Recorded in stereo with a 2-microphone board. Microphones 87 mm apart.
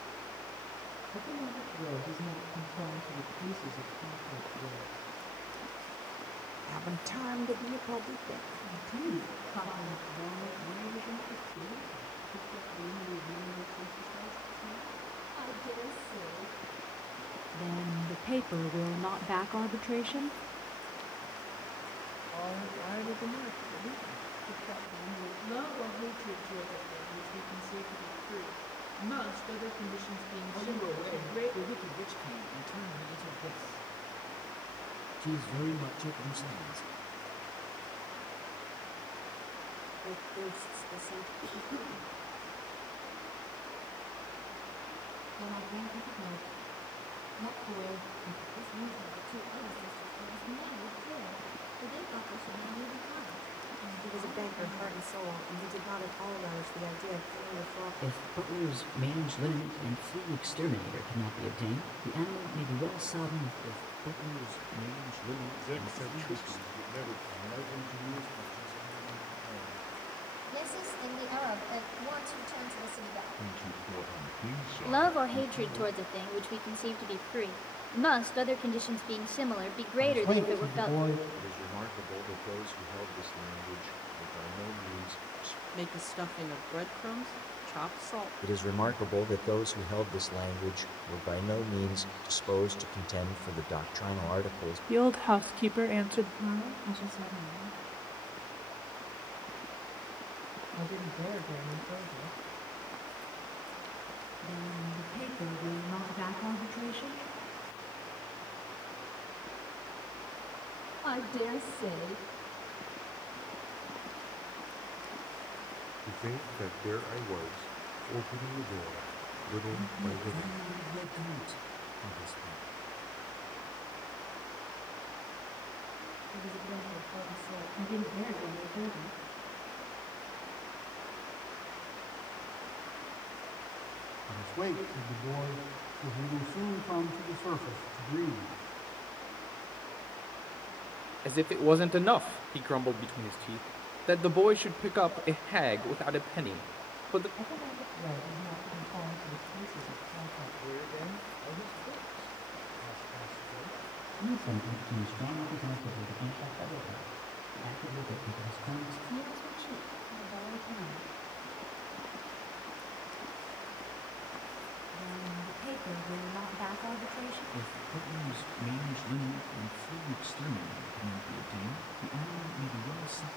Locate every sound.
1.1 s a woman speaking: 5° right (ahead or behind), 5 m
6.7 s a woman speaking: 35° right (ahead or behind), 1.0 m
8.5 s a woman speaking: 40° left (ahead or behind), 5 m
10.1 s a woman speaking: 25° left (ahead or behind), 4.5 m
15.3 s a woman speaking: 55° right (ahead or behind), 4.5 m
17.5 s a woman speaking: 15° right (ahead or behind), 0.7 m
22.2 s a woman speaking: 40° left (ahead or behind), 2.5 m
25.4 s a woman speaking: 20° left (ahead or behind), 7 m
30.5 s a man speaking: 50° left (ahead or behind), 3.5 m
35.2 s a man speaking: 55° left (ahead or behind), 3 m
40.0 s a woman speaking: 20° right (ahead or behind), 1.5 m
41.4 s a cough: 80° right, 8 m
45.4 s a woman speaking: 55° right (ahead or behind), 4.5 m
48.5 s a woman speaking: 80° right, 5.5 m
54.0 s a woman speaking: 40° right (ahead or behind), 1.5 m
58.0 s a man speaking: 15° right (ahead or behind), 1.6 m
63.6 s a man speaking: 30° right (ahead or behind), 1.6 m
65.6 s a man speaking: 5° left (ahead or behind), 1.6 m
67.3 s a man speaking: 10° right (ahead or behind), 9 m
70.5 s a woman speaking: 55° right (ahead or behind), 3 m
73.4 s a man speaking: 15° left (ahead or behind), 4.5 m
74.8 s a woman speaking: 15° left (ahead or behind), 1.0 m
80.0 s a man speaking: 60° left (ahead or behind), 3.5 m
81.4 s a man speaking: 15° right (ahead or behind), 1.3 m
85.7 s a woman speaking: centre (ahead or behind), 0.8 m
88.4 s a man speaking: 50° left (ahead or behind), 1.2 m
94.9 s a woman speaking: 15° right (ahead or behind), 0.7 m
96.4 s a woman speaking: 65° right (ahead or behind), 4.5 m
100.8 s a woman speaking: 55° right (ahead or behind), 1.8 m
104.4 s a woman speaking: 20° left (ahead or behind), 6 m
111.0 s a woman speaking: 60° left (ahead or behind), 2.5 m
116.1 s a man speaking: 10° right (ahead or behind), 1.3 m
119.7 s a man speaking: 75° right (ahead or behind), 3 m
126.3 s a woman speaking: 80° right, 10 m
127.8 s a woman speaking: 15° right (ahead or behind), 4.5 m
134.3 s a man speaking: 35° left (ahead or behind), 3 m
141.2 s a man speaking: 20° right (ahead or behind), 0.8 m
147.4 s a woman speaking: centre (ahead or behind), 3.5 m
150.6 s a man speaking: 60° left (ahead or behind), 1.6 m
154.2 s a man speaking: 65° right (ahead or behind), 3.5 m
159.1 s a woman speaking: 50° left (ahead or behind), 2.5 m
164.9 s a woman speaking: 25° right (ahead or behind), 2.5 m
167.5 s a man speaking: 15° left (ahead or behind), 4.5 m